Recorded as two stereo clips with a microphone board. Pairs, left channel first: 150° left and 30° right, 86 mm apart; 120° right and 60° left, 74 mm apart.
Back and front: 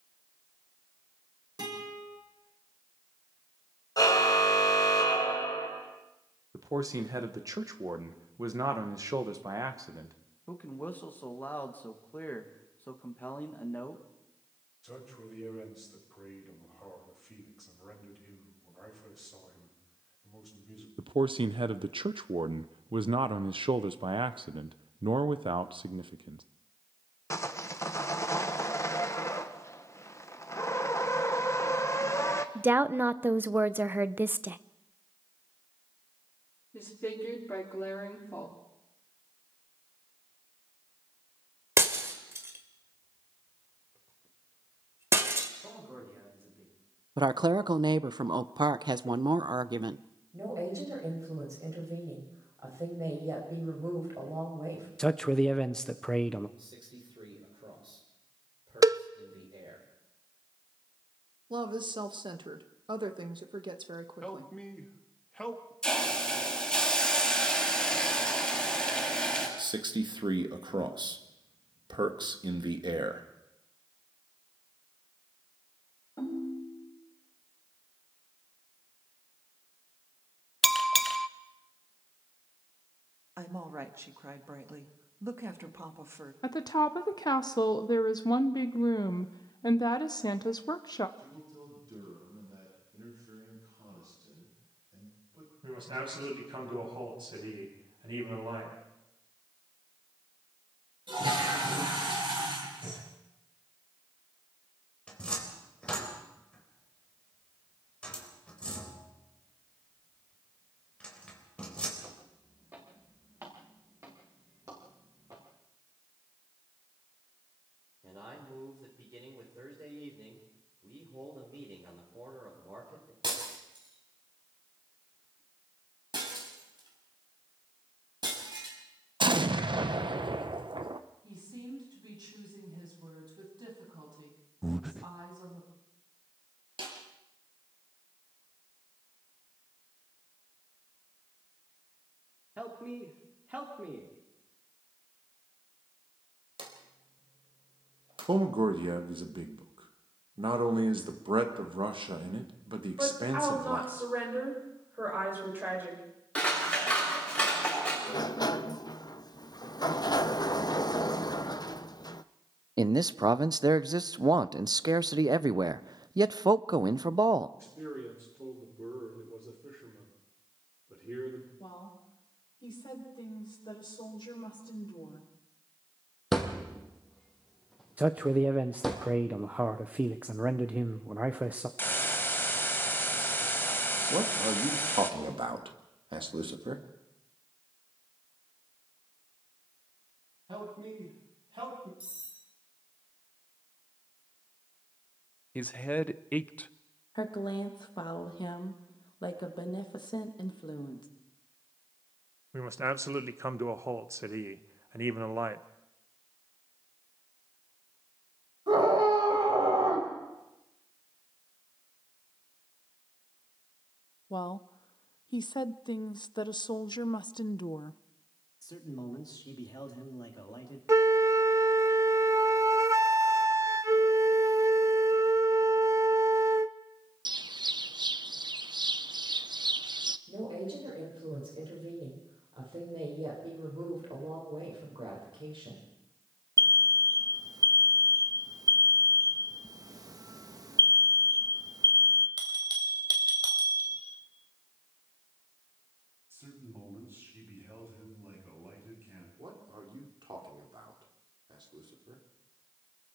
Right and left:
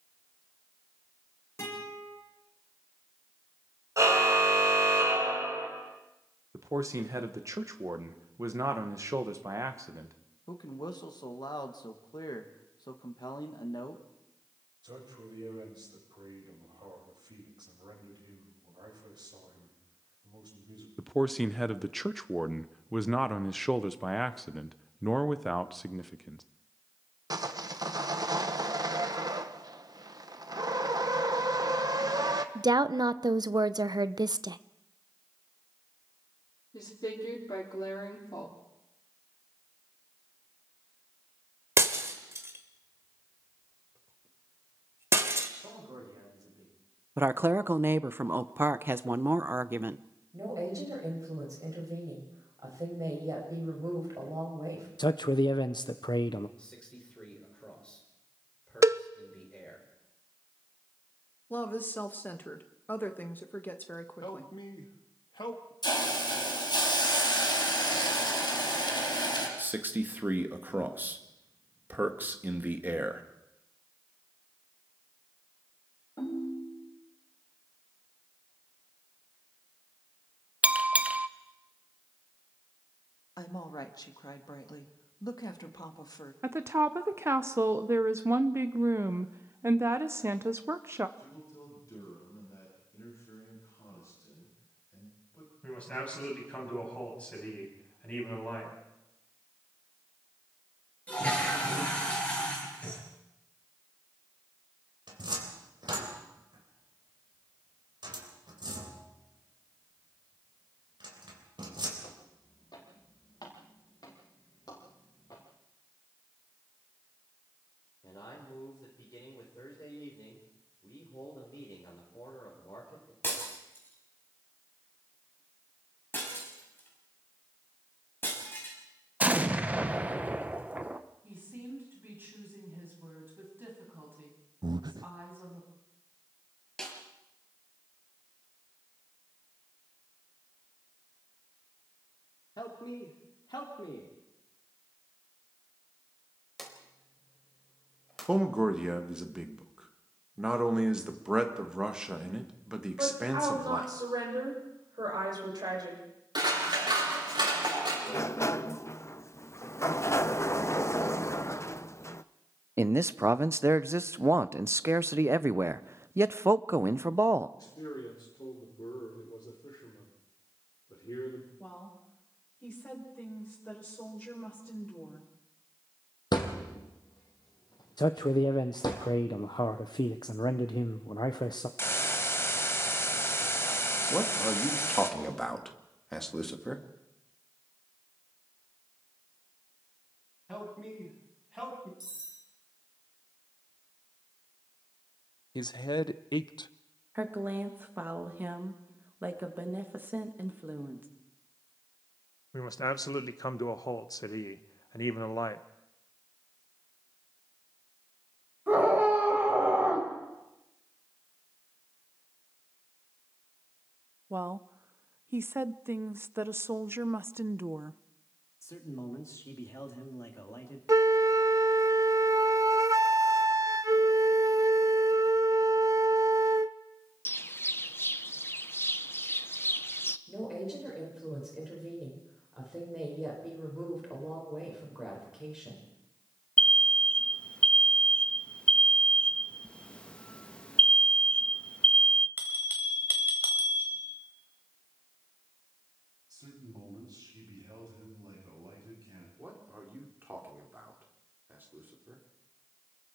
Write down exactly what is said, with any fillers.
The porcine head of the churchwarden was not on his shoulders by accident. Who can whistle so loud, so clear, so compelling a note? Such were the events that preyed on the heart of Felix and rendered him, when I first saw him, the most musical. The porcine head of the churchwarden was not on his shoulders by accident, nor without significance. Doubt not those words are heard this day. Disfigured by glaring fault. But our clerical neighbor from Oak Park has one more argument. No agent or influence intervening, a thing may yet be removed a long way from... Such were the events that preyed on... sixty-three across. Perth in the air. Love is self-centered. Other things it forgets very quickly. Help me. Help! sixty-three across. Perks in the air. I'm all right, she cried brightly. Look after Papa first. At the top of the castle there is one big room, and that is Santa's workshop. We will tell Durham and that interfering Coniston, and but we must absolutely come to a halt, said he, and even a liar. And I move that beginning with Thursday evening, we hold a meeting on the corner of Market and... He seemed to be choosing his words with difficulty, his eyes on the... Help me! Help me! Fomagordia is a big book. Not only is the breadth of Russia in it, but the expanse of life. But I will not surrender. Her eyes were tragic. In this province there exists want and scarcity everywhere, yet folk go in for ball. Experience told the bird it was a fisherman, but here the... Well, he said things that a soldier must endure. Such were the events that preyed on the heart of Felix and rendered him, when I first saw... What are you talking about? Asked Lucifer. Help me! Help me! His head ached. Her glance followed him like a beneficent influence. We must absolutely come to a halt, said he, and even a light. Well, he said things that a soldier must endure. Certain moments she beheld him like a lighted... No agent or influence intervening, a thing may yet be removed a long way from gratification. Certain moments she beheld him like a lighted candle. What are you talking about? Asked Lucifer.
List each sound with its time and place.
1.6 s a guitar: 65° right, 7 m
4.0 s a car horn: 105° left, 4.5 m
6.5 s a man speaking: 15° left, 1.5 m
10.5 s a man speaking: 140° right, 2.0 m
14.8 s a man speaking: 60° left, 8.5 m
21.0 s a man speaking: 30° right, 0.6 m
27.3 s sawing: 95° left, 1.0 m
32.5 s a woman speaking: 35° left, 0.6 m
36.7 s a woman speaking: 150° right, 3.5 m
41.8 s breaking glass: 20° left, 1.6 m
45.6 s a man speaking: 30° left, 8 m
47.2 s a woman speaking: straight ahead, 0.6 m
50.3 s a woman speaking: 20° left, 7 m
55.0 s a man speaking: 130° right, 0.7 m
56.6 s a man speaking: 45° right, 6 m
58.8 s a cowbell: 15° left, 0.6 m
61.5 s a woman speaking: 55° right, 1.4 m
64.2 s a man speaking: 130° right, 2.5 m
65.8 s a hiss: 130° right, 4.5 m
69.6 s a man speaking: 5° right, 1.7 m
76.2 s a ringtone: 160° right, 4 m
80.6 s a bell: 65° left, 0.6 m
83.4 s a woman speaking: 90° right, 1.9 m
86.4 s a woman speaking: 115° left, 0.8 m
91.2 s a man speaking: 70° right, 9 m
95.6 s a man speaking: 45° right, 8.5 m
101.1 s a toilet flushing: 45° right, 8.5 m
105.1 s a cupboard door: 70° left, 4 m
112.0 s footsteps: 100° right, 7 m; by 115.5 s 80° right, 6.5 m
118.0 s a man speaking: 75° right, 4.5 m
123.2 s breaking glass: 60° right, 5 m
129.2 s an explosion: 10° right, 0.9 m
131.2 s a woman speaking: straight ahead, 7.5 m
134.6 s breathing: 55° left, 0.6 m
136.8 s a snare drum: 40° right, 5 m
142.6 s a man speaking: 100° right, 3 m
146.6 s a drawer: 35° right, 4.5 m
148.3 s a man speaking: 20° right, 1.5 m
153.0 s a woman speaking: 35° left, 7.5 m
156.3 s scissors: 75° left, 7 m
158.1 s a sliding door: 175° right, 0.6 m
162.8 s a man speaking: 10° left, 0.5 m
167.6 s a man speaking: 90° right, 4 m
171.6 s a woman speaking: 165° left, 4.5 m
176.3 s a thud: 125° right, 3.5 m
178.0 s a man speaking: 105° right, 0.7 m
181.8 s a hiss: 160° right, 1.5 m
184.1 s a man speaking: 35° right, 1.9 m
190.5 s a man speaking: 20° right, 9.5 m
192.0 s cutlery clinking: 45° left, 5.5 m
195.6 s a man speaking: 140° right, 0.7 m
197.2 s a woman speaking: 125° left, 2 m
202.5 s a man speaking: 85° right, 0.8 m
208.7 s a scream: 5° right, 5.5 m
214.3 s a woman speaking: 120° left, 0.5 m
218.6 s a man speaking: 170° right, 3 m
220.9 s a flute: 20° left, 0.5 m
227.2 s a bird: 60° right, 0.6 m
230.3 s a woman speaking: 25° right, 5.5 m
236.6 s an alarm: 50° right, 0.8 m
242.4 s a bell: straight ahead, 3.5 m
246.3 s a man speaking: 30° left, 8 m
249.4 s a man speaking: 5° right, 3.5 m